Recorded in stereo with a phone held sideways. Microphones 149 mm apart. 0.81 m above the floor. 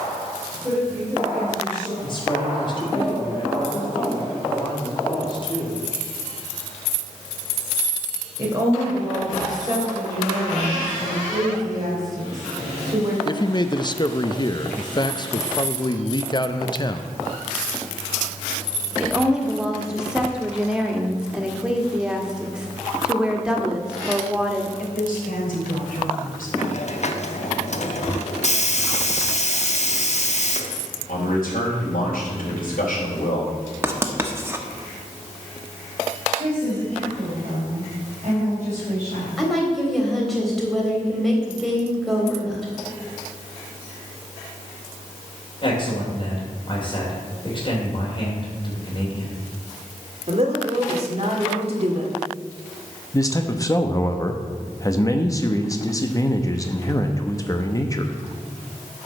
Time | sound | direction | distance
0.6 | a woman speaking | 15° right (ahead or behind) | 3.5 m
2.0 | a woman speaking | 35° left (ahead or behind) | 3 m
8.4 | a woman speaking | 25° right (ahead or behind) | 4 m
13.2 | a man speaking | 30° left (ahead or behind) | 0.6 m
19.0 | a woman speaking | 5° right (ahead or behind) | 1.7 m
24.8 | a woman speaking | 80° left | 3 m
26.6 | a hiss | 55° left (ahead or behind) | 1.0 m
31.1 | a man speaking | 80° left | 4 m
33.8 | writing | 15° right (ahead or behind) | 1.1 m
36.4 | a woman speaking | 55° right (ahead or behind) | 4.5 m
39.4 | a woman speaking | centre (ahead or behind) | 3.5 m
45.6 | a man speaking | 35° left (ahead or behind) | 2.5 m
50.3 | a woman speaking | 45° right (ahead or behind) | 2 m
53.1 | a man speaking | 25° left (ahead or behind) | 0.9 m